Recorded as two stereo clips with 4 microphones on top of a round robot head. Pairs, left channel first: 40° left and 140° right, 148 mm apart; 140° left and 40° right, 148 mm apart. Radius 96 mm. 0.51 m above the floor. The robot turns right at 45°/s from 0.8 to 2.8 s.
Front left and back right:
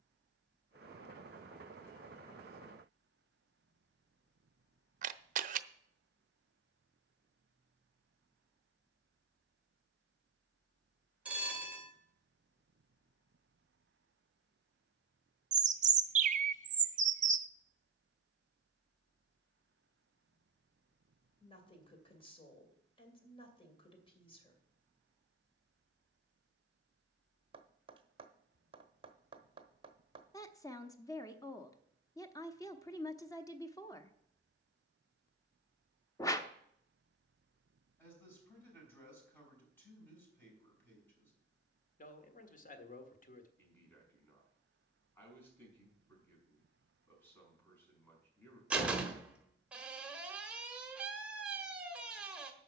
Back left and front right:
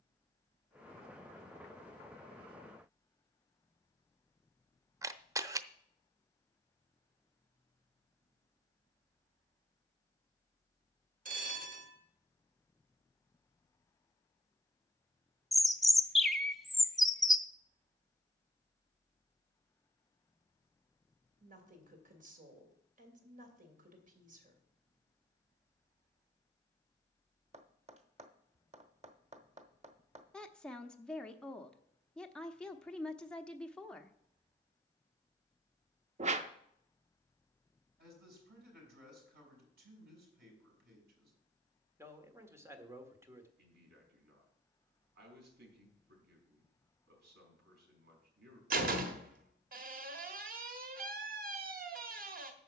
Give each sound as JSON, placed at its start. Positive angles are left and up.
{"t": 5.0, "sound": "a camera shutter", "azimuth_deg": -110, "distance_m": 0.6}
{"t": 11.2, "sound": "a bell", "azimuth_deg": -60, "distance_m": 2.0}
{"t": 15.5, "sound": "a bird", "azimuth_deg": -130, "distance_m": 0.7}
{"t": 21.4, "sound": "a woman speaking", "azimuth_deg": -15, "distance_m": 2.5}
{"t": 27.5, "sound": "tapping", "azimuth_deg": -85, "distance_m": 1.1}
{"t": 30.3, "sound": "a woman speaking", "azimuth_deg": 65, "distance_m": 0.9}
{"t": 36.2, "sound": "a whoosh", "azimuth_deg": -25, "distance_m": 0.9}
{"t": 38.0, "sound": "a man speaking", "azimuth_deg": -35, "distance_m": 5.5}
{"t": 42.0, "sound": "a man speaking", "azimuth_deg": 30, "distance_m": 1.5}
{"t": 43.6, "sound": "a man speaking", "azimuth_deg": -35, "distance_m": 4.5}
{"t": 48.7, "sound": "a door slam", "azimuth_deg": -55, "distance_m": 1.5}